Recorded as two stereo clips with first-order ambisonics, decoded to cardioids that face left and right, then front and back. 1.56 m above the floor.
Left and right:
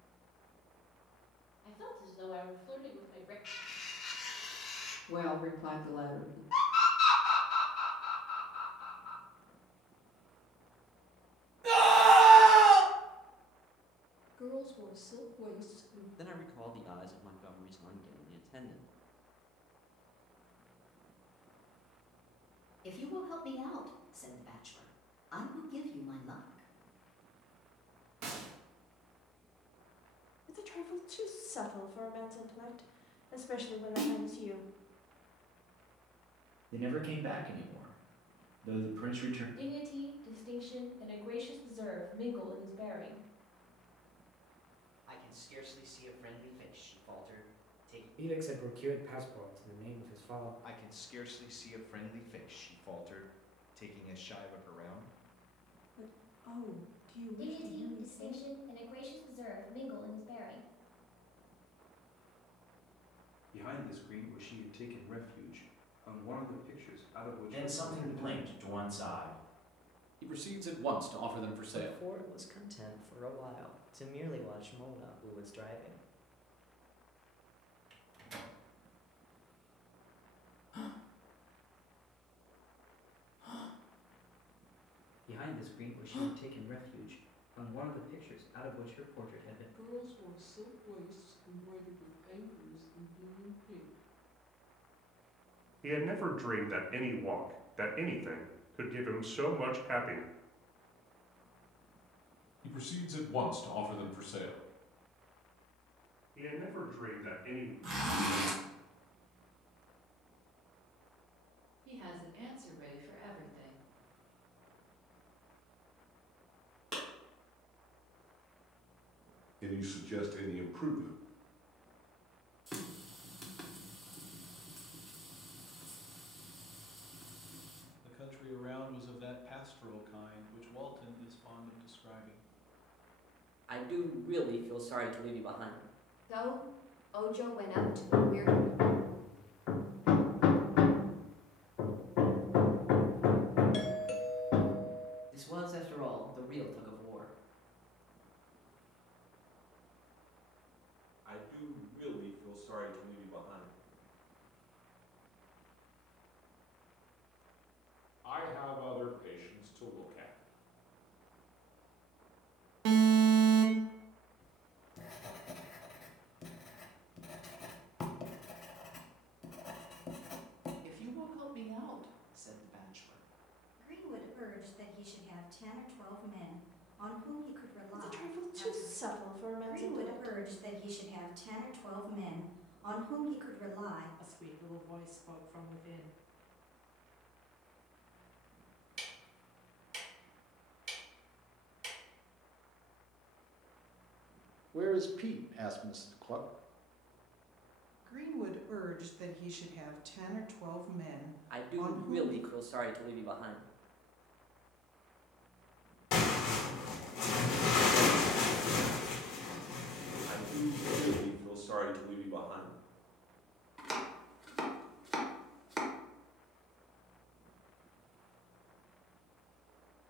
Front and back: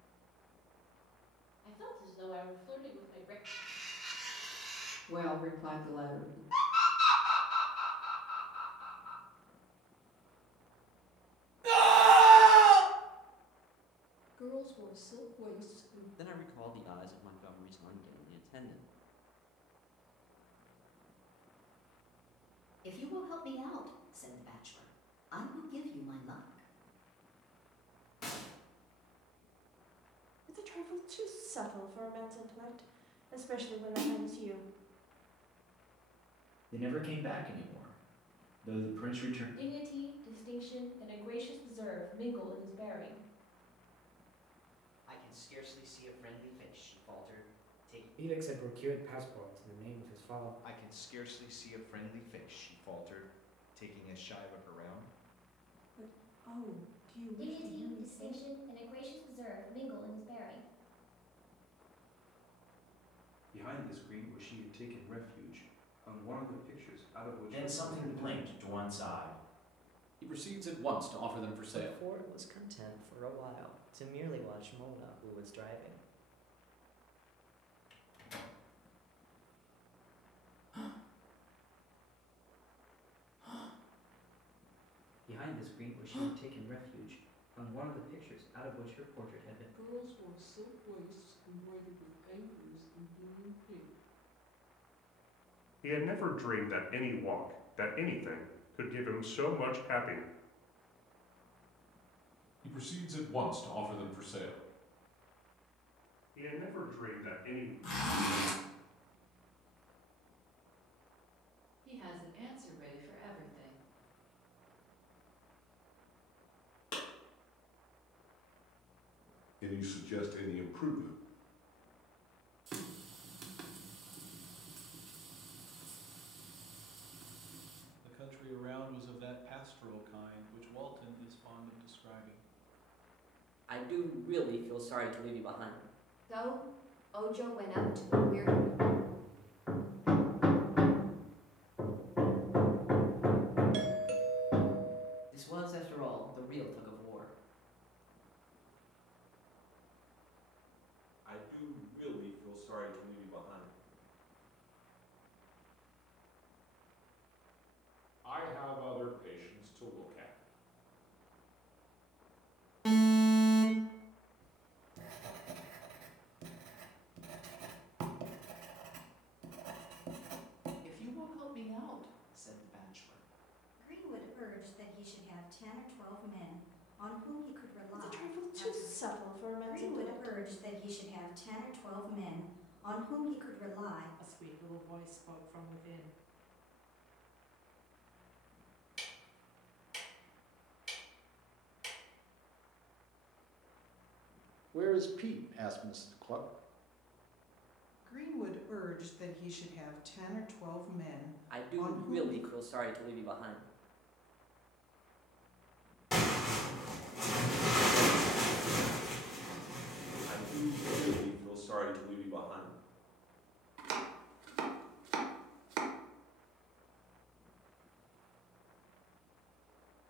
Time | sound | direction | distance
1.6 | a woman speaking | 30° left | 1.3 m
3.4 | cutlery clinking | 100° left | 0.6 m
5.1 | a woman speaking | 60° left | 0.8 m
6.5 | a scream | 40° left | 1.3 m
11.6 | a scream | 145° right | 1.2 m
14.4 | a woman speaking | 20° left | 1.0 m
16.2 | a man speaking | 5° left | 0.5 m
22.8 | a woman speaking | 15° left | 1.7 m
28.2 | a gunshot | 60° right | 0.9 m
30.5 | a woman speaking | 130° left | 0.7 m
34.0 | a snare drum | 145° right | 1.0 m
36.7 | a man speaking | 85° right | 0.8 m
39.6 | a woman speaking | 10° right | 1.7 m
45.1 | a man speaking | 70° right | 1.6 m
48.2 | a man speaking | 135° right | 0.9 m
50.6 | a man speaking | 25° left | 0.7 m
56.0 | a woman speaking | 90° left | 1.1 m
57.4 | a woman speaking | 65° left | 1.2 m
63.5 | a man speaking | 60° left | 0.7 m
67.5 | a man speaking | 15° right | 2.0 m
70.2 | a man speaking | 115° right | 0.7 m
71.7 | a man speaking | straight behind | 0.6 m
77.9 | a microwave | 40° right | 0.5 m
80.7 | a gasp | 80° left | 1.1 m
85.3 | a man speaking | 70° left | 1.0 m
89.7 | a woman speaking | 5° right | 2 m
95.8 | a man speaking | 20° right | 0.6 m
102.6 | a man speaking | 75° left | 1.3 m
106.3 | a man speaking | 10° right | 1.9 m
107.8 | a zipper | 35° right | 1.2 m
111.8 | a woman speaking | 110° right | 1.0 m
116.9 | a clap | 20° right | 1.5 m
119.6 | a man speaking | 15° right | 0.7 m
122.7 | a running tap | 165° right | 0.6 m
128.0 | a man speaking | 170° left | 0.7 m
133.7 | a man speaking | 140° right | 0.8 m
136.3 | a woman speaking | 80° left | 1.0 m
137.8 | hammering | 80° left | 0.6 m
143.7 | a doorbell | 145° left | 0.5 m
145.3 | a man speaking | 15° right | 1.1 m
151.2 | a man speaking | 60° right | 2 m
158.2 | a man speaking | 65° left | 0.9 m
162.8 | an alarm | 80° right | 0.7 m
164.4 | writing | 160° left | 0.6 m
170.8 | a woman speaking | 80° right | 1.0 m
173.8 | a woman speaking | 15° right | 1.3 m
177.9 | a woman speaking | 20° right | 0.9 m
179.6 | a woman speaking | 55° right | 1.4 m
184.2 | a woman speaking | 155° right | 1.0 m
189.0 | ticking | 80° right | 1.5 m
194.7 | a man speaking | 145° right | 0.6 m
198.1 | a woman speaking | 55° right | 0.7 m
201.5 | a man speaking | 125° right | 0.6 m
206.1 | tearing paper | 65° left | 1.1 m
210.3 | a man speaking | 90° right | 1.2 m
213.8 | chopping | 170° right | 0.6 m